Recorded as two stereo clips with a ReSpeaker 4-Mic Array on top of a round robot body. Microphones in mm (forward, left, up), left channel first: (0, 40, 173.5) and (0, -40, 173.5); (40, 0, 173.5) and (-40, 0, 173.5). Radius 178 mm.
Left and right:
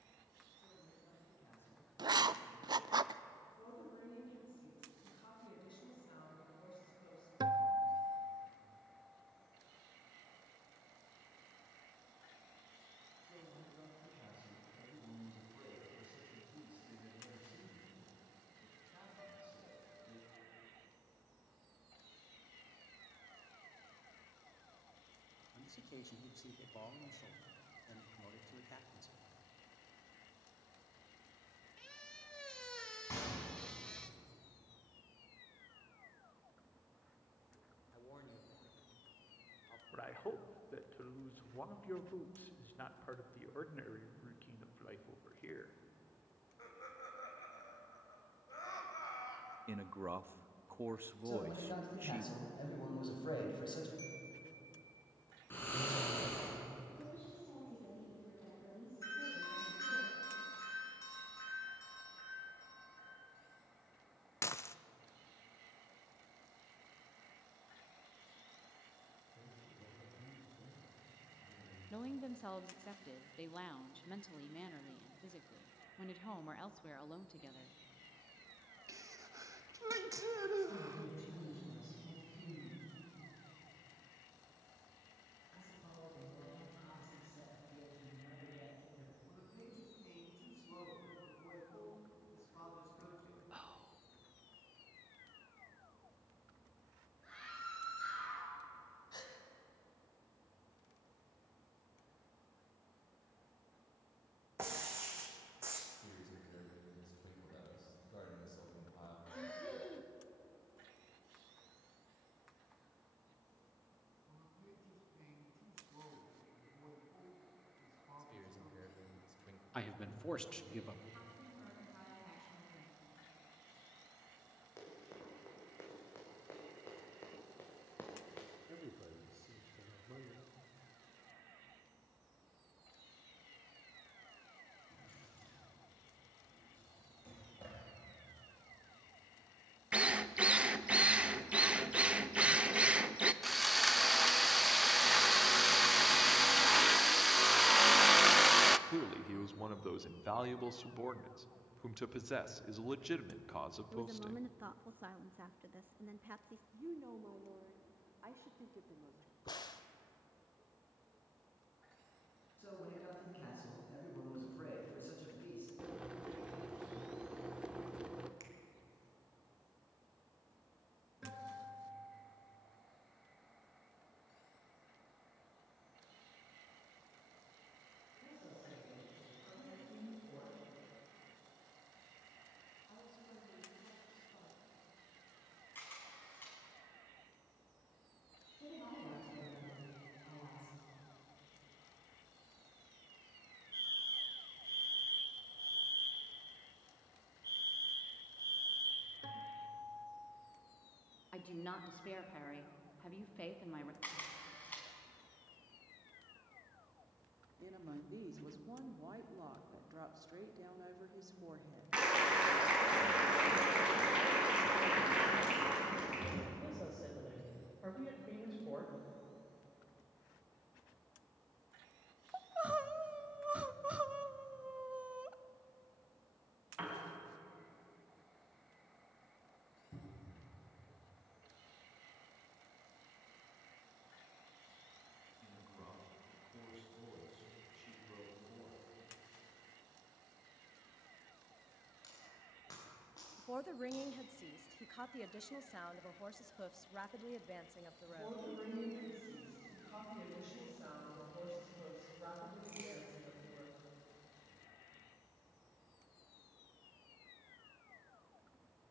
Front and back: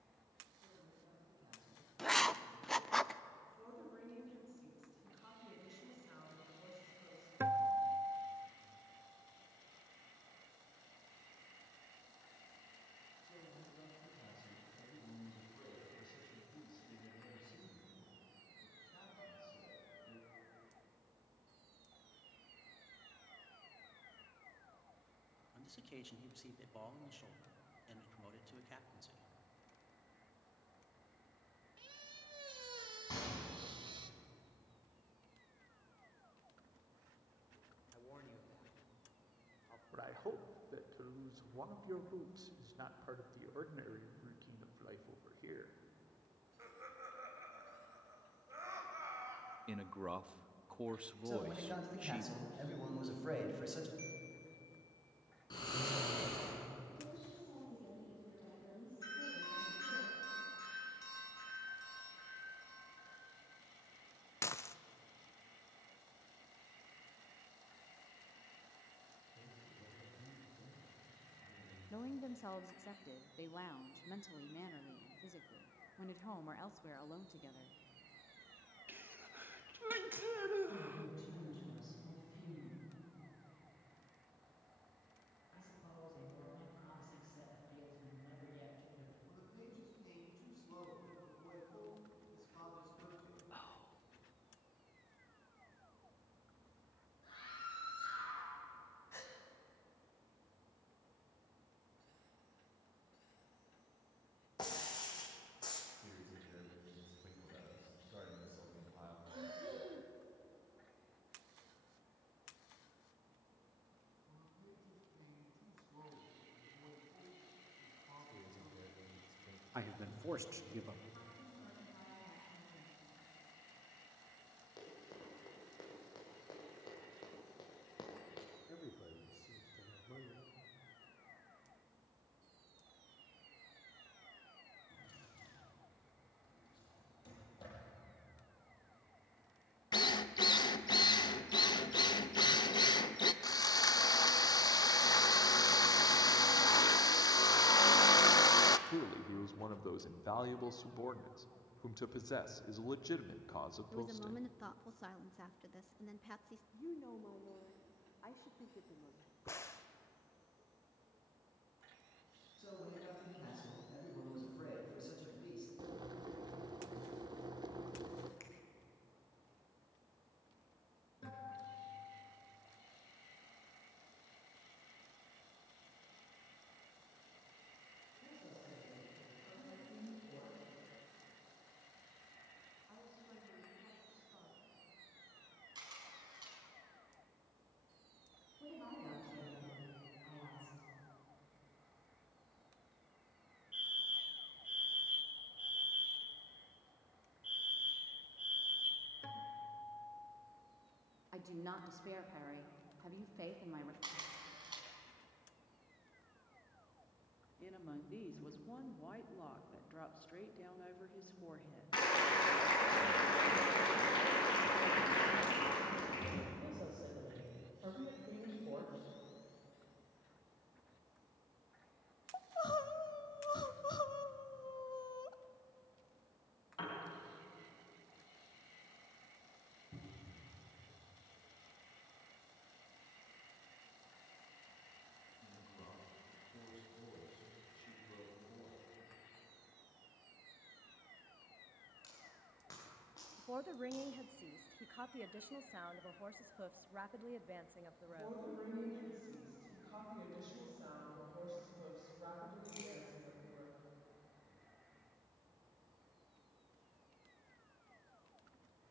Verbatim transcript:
Close the radio frequencies to copy additional sound if the voice is close. So with enough capacity, everyone was afraid that the system police may have never seen the movie. But Catherine said that on this occasion, he received a ball in the shoulder and promoted to a captaincy. I warn you. But I hope that to lose one of your boots is not part of the ordinary routine of life over here. In a gruff, coarse voice, so enough she... everyone was afraid that such... Delicious salty yummy eater macaronis, flavored lemon peel. Knowing themselves accepted, they lounge, mentally, mannerly, and physically, when at home or elsewhere alone together. I suppose a more impressive set of gifts we've never yet given. Well, the pages came too slowly. The boy hoped his father's cooking. Oh. Series of characters just twinkled at us, starting this opening pile. Well, the pages came too slowly. The boy hoped his father's Series of characters just twinkled. I have been forced to give up. Acting Argentine national anthem. Everybody seems to have money. Clearly, he was one of those invaluable subordinates whom to possess is a legitimate cause of boasting. There was a moment of thoughtful silence after this, and then Patsy... You know, my lord, I should think it the most... So when it got to the castle, everyone was afraid for such a feast. Yes, I'll say again. Coconut creamy pork. Alice Sprengler, would you like to start? What have I got to go with? I asked. I do not despair, Perry. Have you faith in my... In among these was one white lock that dropped straight down over his forehead. Yes, I'll say, Lady. Coconut creamy pork. In a gruff, coarse voice, she broke forth. Before the ringing had ceased, he caught the additional sound of a horse's hoofs rapidly advancing up the road. Before the ringing had ceased, he caught the additional sound of a horse's hoofs rapidly advancing up the road.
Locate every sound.
0.6 s a man speaking: 150° left, 5.5 m
2.0 s writing: 85° right, 0.6 m
3.5 s a woman speaking: 95° left, 6 m
7.4 s a guitar: 120° right, 0.7 m
13.2 s a man speaking: 20° right, 6 m
19.2 s a piano: 5° left, 3.5 m
25.5 s a man speaking: 90° left, 1.8 m
31.8 s a squeak: 170° left, 0.8 m
33.1 s a gunshot: 35° left, 5.5 m
37.9 s a man speaking: 55° left, 2 m
39.9 s a man speaking: 155° left, 1.5 m
46.6 s laughter: 130° left, 4.5 m
49.7 s a man speaking: 115° right, 0.8 m
51.2 s a man speaking: 95° left, 4 m
54.0 s a chime: 120° left, 4 m
55.5 s snoring: 25° left, 4.5 m
56.9 s a woman speaking: 25° left, 7 m
59.0 s a doorbell: 40° left, 8 m
64.4 s dishes clattering: 45° left, 0.7 m
69.3 s a man speaking: 15° left, 8 m
71.9 s a woman speaking: 20° left, 1.0 m
78.9 s a sneeze: 120° right, 1.5 m
80.7 s a woman speaking: 35° left, 6 m
85.5 s a man speaking: 35° left, 9.5 m
89.3 s a man speaking: 35° left, 5.5 m
93.5 s whispering: 30° right, 0.8 m
97.2 s a scream: 10° left, 8.5 m
99.1 s a gasp: 60° left, 2.5 m
104.6 s breaking glass: 30° right, 2.5 m
105.9 s a man speaking: 115° left, 3.5 m
109.3 s breathing: 165° left, 0.8 m
114.3 s a man speaking: 145° right, 4.5 m
118.2 s a man speaking: 170° right, 2.5 m
119.7 s a man speaking: 165° left, 1.5 m
121.1 s a woman speaking: straight ahead, 7 m
124.8 s running footsteps: 30° left, 6 m; by 128.5 s 20° left, 2.5 m
128.7 s a man speaking: 45° right, 1.4 m
134.9 s a drawer: 25° left, 9 m
139.9 s a drill: 15° right, 0.8 m
143.4 s sawing: straight ahead, 0.8 m
148.9 s a man speaking: 5° right, 1.0 m
153.9 s a woman speaking: 80° right, 0.7 m
156.7 s a woman speaking: 40° right, 1.1 m
159.4 s a crack: 55° left, 0.7 m
162.6 s a man speaking: 25° left, 7 m
165.8 s boiling: 165° right, 1.1 m
168.4 s a finger snap: 50° right, 2.5 m
171.2 s a guitar: 5° right, 6 m
178.2 s a man speaking: 30° left, 8.5 m
182.9 s a woman speaking: 110° left, 5.5 m
185.8 s a camera shutter: 155° left, 5.5 m
188.6 s a woman speaking: 75° left, 8 m
193.7 s a fire alarm: 110° right, 3 m
199.2 s a guitar: 70° right, 2.5 m
201.3 s a woman speaking: 155° left, 1.4 m
204.0 s a camera shutter: 160° left, 3 m
207.6 s a woman speaking: 70° right, 1.9 m
211.9 s a clap: 15° right, 5.5 m
216.6 s a man speaking: straight behind, 3.5 m
222.3 s crying: 15° right, 0.7 m
226.8 s a piano: 20° right, 5 m
229.9 s a cupboard door: 125° left, 5.5 m
235.4 s a man speaking: 5° right, 5 m
242.0 s a dropped coin: 45° left, 7 m
243.4 s a woman speaking: 165° left, 0.9 m
248.1 s a woman speaking: 150° right, 4 m
252.7 s a crack: 20° right, 2.5 m